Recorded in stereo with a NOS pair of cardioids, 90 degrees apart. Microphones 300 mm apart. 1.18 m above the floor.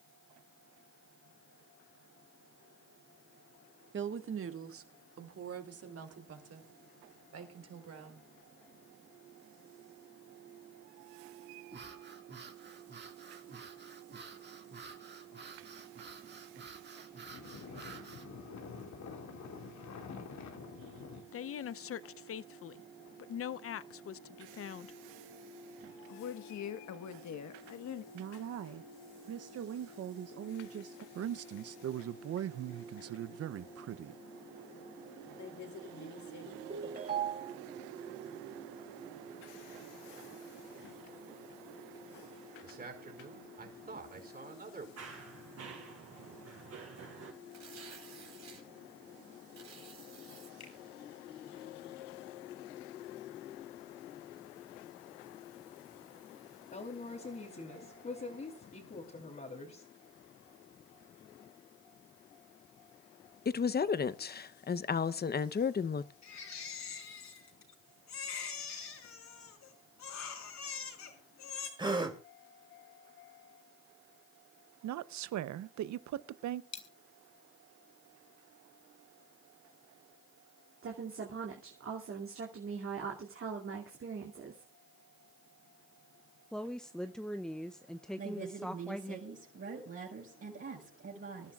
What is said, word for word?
Fill with the noodles and pour over some melted butter. Bake until brown. Diana searched faithfully, but no axe was to be found. A word here, a word there. I learned it. Not I. Mister Wingfold is only just... For instance, there was a boy whom he considered very pretty. They visited me soon. This afternoon, I thought I saw another one. Eleanor's uneasiness was at least equal to her mother's. It was evident as Allison entered and looked. Not swear that you put the bank. Stefan Stepanich also instructed me how I ought to tell of my experiences. Chloe slid to her knees and taking the soft white hand, wrote letters and asked advice.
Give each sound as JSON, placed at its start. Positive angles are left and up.
{"t": 3.9, "sound": "a woman speaking", "azimuth_deg": -40, "distance_m": 1.3}
{"t": 11.7, "sound": "breathing", "azimuth_deg": -35, "distance_m": 2.0}
{"t": 17.3, "sound": "snoring", "azimuth_deg": 65, "distance_m": 2.0}
{"t": 21.3, "sound": "a woman speaking", "azimuth_deg": 50, "distance_m": 0.6}
{"t": 26.1, "sound": "a woman speaking", "azimuth_deg": 65, "distance_m": 1.3}
{"t": 28.1, "sound": "a woman speaking", "azimuth_deg": -55, "distance_m": 0.8}
{"t": 31.1, "sound": "a man speaking", "azimuth_deg": -50, "distance_m": 0.6}
{"t": 35.4, "sound": "a woman speaking", "azimuth_deg": 65, "distance_m": 3.5}
{"t": 36.7, "sound": "a ringtone", "azimuth_deg": -30, "distance_m": 4.5}
{"t": 42.6, "sound": "a man speaking", "azimuth_deg": -30, "distance_m": 5.0}
{"t": 45.0, "sound": "running footsteps", "azimuth_deg": -55, "distance_m": 5.0}
{"t": 47.5, "sound": "tearing paper", "azimuth_deg": -60, "distance_m": 4.5}
{"t": 50.6, "sound": "a finger snap", "azimuth_deg": 65, "distance_m": 7.0}
{"t": 56.7, "sound": "a woman speaking", "azimuth_deg": 30, "distance_m": 3.0}
{"t": 63.5, "sound": "a woman speaking", "azimuth_deg": 30, "distance_m": 0.8}
{"t": 66.2, "sound": "a baby crying", "azimuth_deg": 65, "distance_m": 5.0}
{"t": 71.8, "sound": "a gasp", "azimuth_deg": -15, "distance_m": 2.5}
{"t": 74.8, "sound": "a woman speaking", "azimuth_deg": -70, "distance_m": 0.8}
{"t": 76.7, "sound": "a dropped coin", "azimuth_deg": 65, "distance_m": 1.7}
{"t": 80.8, "sound": "a woman speaking", "azimuth_deg": -45, "distance_m": 2.5}
{"t": 86.5, "sound": "a woman speaking", "azimuth_deg": 0, "distance_m": 0.6}
{"t": 88.2, "sound": "a woman speaking", "azimuth_deg": -45, "distance_m": 5.5}